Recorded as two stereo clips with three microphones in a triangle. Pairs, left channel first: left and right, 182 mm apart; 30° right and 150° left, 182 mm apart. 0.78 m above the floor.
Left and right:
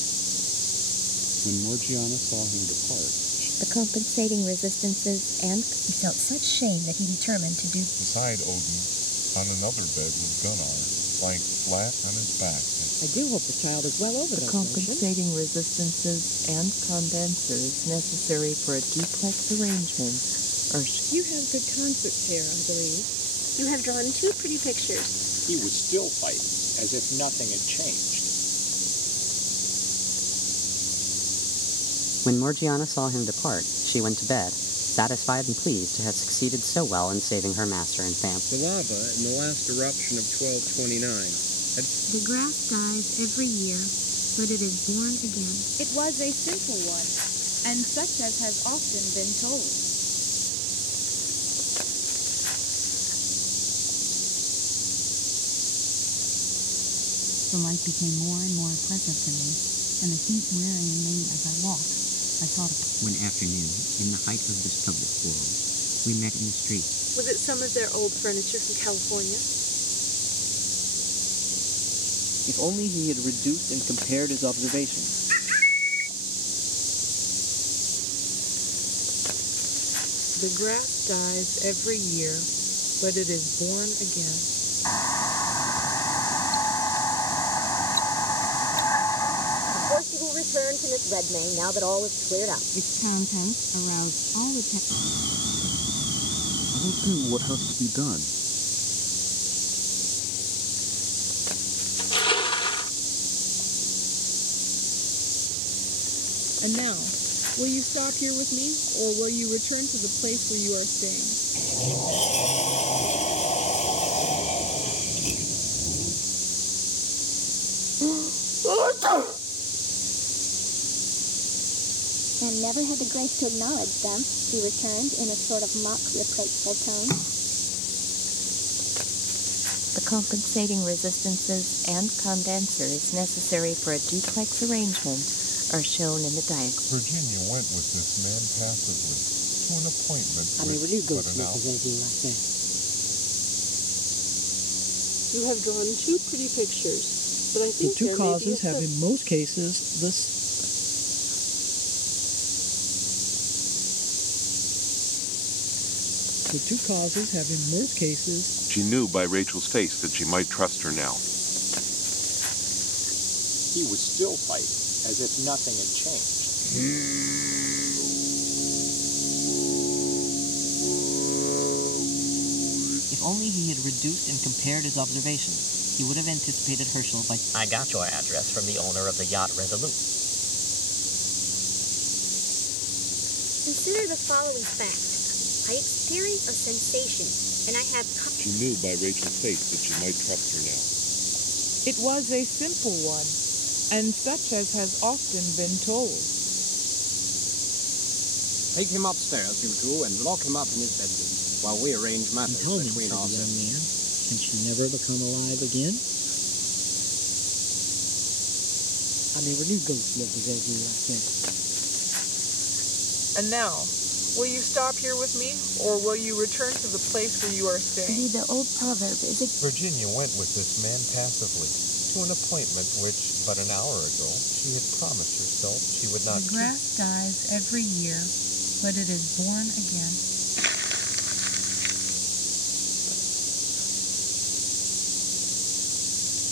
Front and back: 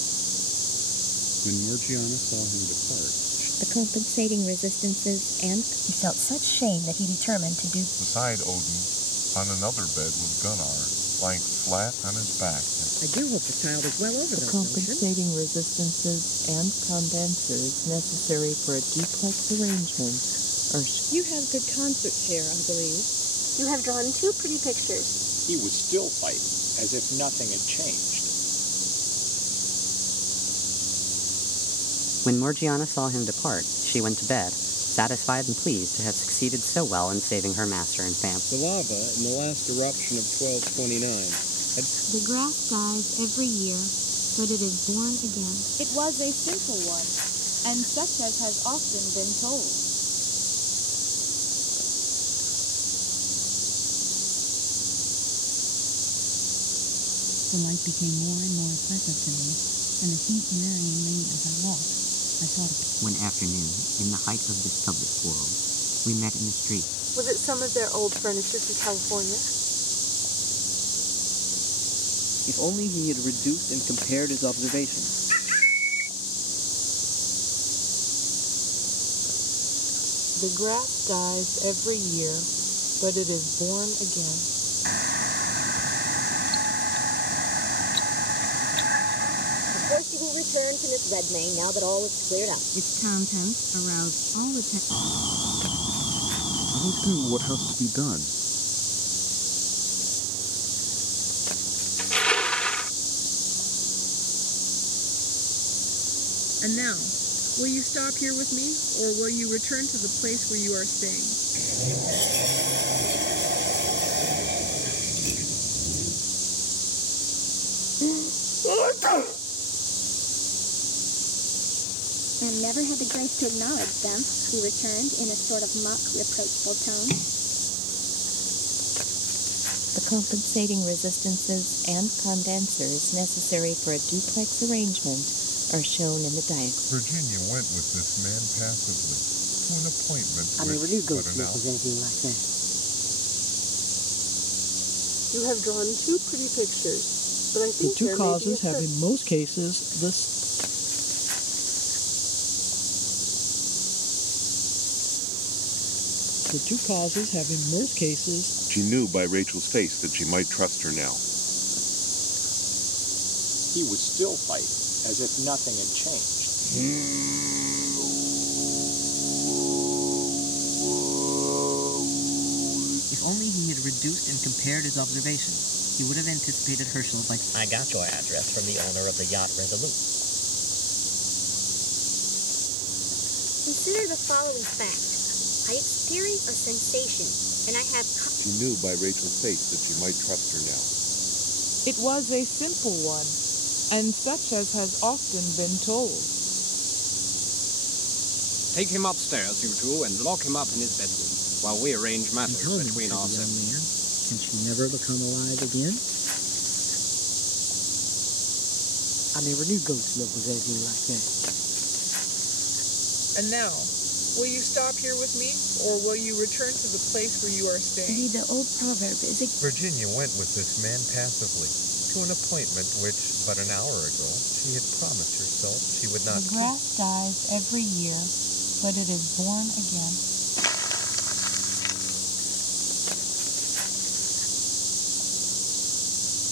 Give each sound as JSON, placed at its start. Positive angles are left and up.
{"t": 1.4, "sound": "a man speaking", "azimuth_deg": -35}
{"t": 3.6, "sound": "a woman speaking", "azimuth_deg": -165}
{"t": 5.9, "sound": "a woman speaking", "azimuth_deg": -110}
{"t": 8.0, "sound": "a man speaking", "azimuth_deg": 55}
{"t": 13.0, "sound": "a man speaking", "azimuth_deg": 145}
{"t": 14.3, "sound": "a woman speaking", "azimuth_deg": -160}
{"t": 21.1, "sound": "a woman speaking", "azimuth_deg": -115}
{"t": 23.6, "sound": "a woman speaking", "azimuth_deg": 75}
{"t": 25.5, "sound": "a man speaking", "azimuth_deg": 120}
{"t": 32.2, "sound": "a man speaking", "azimuth_deg": 40}
{"t": 38.5, "sound": "a man speaking", "azimuth_deg": -80}
{"t": 42.1, "sound": "a woman speaking", "azimuth_deg": 90}
{"t": 45.8, "sound": "a woman speaking", "azimuth_deg": 95}
{"t": 57.5, "sound": "a woman speaking", "azimuth_deg": -170}
{"t": 63.0, "sound": "a man speaking", "azimuth_deg": 70}
{"t": 67.2, "sound": "a woman speaking", "azimuth_deg": 80}
{"t": 72.5, "sound": "a man speaking", "azimuth_deg": -55}
{"t": 75.3, "sound": "a bird", "azimuth_deg": -70}
{"t": 80.4, "sound": "a woman speaking", "azimuth_deg": 90}
{"t": 84.8, "sound": "a doorbell", "azimuth_deg": 160}
{"t": 89.7, "sound": "a woman speaking", "azimuth_deg": -160}
{"t": 92.8, "sound": "a woman speaking", "azimuth_deg": 130}
{"t": 94.9, "sound": "an alarm", "azimuth_deg": -90}
{"t": 96.7, "sound": "a man speaking", "azimuth_deg": -145}
{"t": 102.0, "sound": "crushing", "azimuth_deg": 50}
{"t": 106.6, "sound": "a woman speaking", "azimuth_deg": -35}
{"t": 111.5, "sound": "a sliding door", "azimuth_deg": 140}
{"t": 118.0, "sound": "a sneeze", "azimuth_deg": -30}
{"t": 122.4, "sound": "a woman speaking", "azimuth_deg": -40}
{"t": 127.1, "sound": "a microwave", "azimuth_deg": 15}
{"t": 129.9, "sound": "a woman speaking", "azimuth_deg": -175}
{"t": 136.9, "sound": "a man speaking", "azimuth_deg": -40}
{"t": 140.6, "sound": "a man speaking", "azimuth_deg": -135}
{"t": 145.3, "sound": "a woman speaking", "azimuth_deg": 40}
{"t": 147.8, "sound": "a man speaking", "azimuth_deg": -70}
{"t": 156.5, "sound": "a man speaking", "azimuth_deg": -75}
{"t": 158.7, "sound": "a man speaking", "azimuth_deg": 175}
{"t": 163.8, "sound": "a man speaking", "azimuth_deg": -150}
{"t": 166.6, "sound": "singing", "azimuth_deg": 100}
{"t": 173.1, "sound": "a man speaking", "azimuth_deg": -40}
{"t": 177.5, "sound": "a man speaking", "azimuth_deg": -175}
{"t": 183.7, "sound": "a woman speaking", "azimuth_deg": -60}
{"t": 188.4, "sound": "a man speaking", "azimuth_deg": -140}
{"t": 191.9, "sound": "a woman speaking", "azimuth_deg": -70}
{"t": 198.7, "sound": "a man speaking", "azimuth_deg": -115}
{"t": 202.5, "sound": "a man speaking", "azimuth_deg": -45}
{"t": 209.3, "sound": "a man speaking", "azimuth_deg": -115}
{"t": 213.3, "sound": "a woman speaking", "azimuth_deg": -10}
{"t": 218.1, "sound": "a woman speaking", "azimuth_deg": -25}
{"t": 219.6, "sound": "a man speaking", "azimuth_deg": 140}
{"t": 226.3, "sound": "a woman speaking", "azimuth_deg": 95}
{"t": 230.6, "sound": "crumpling", "azimuth_deg": -100}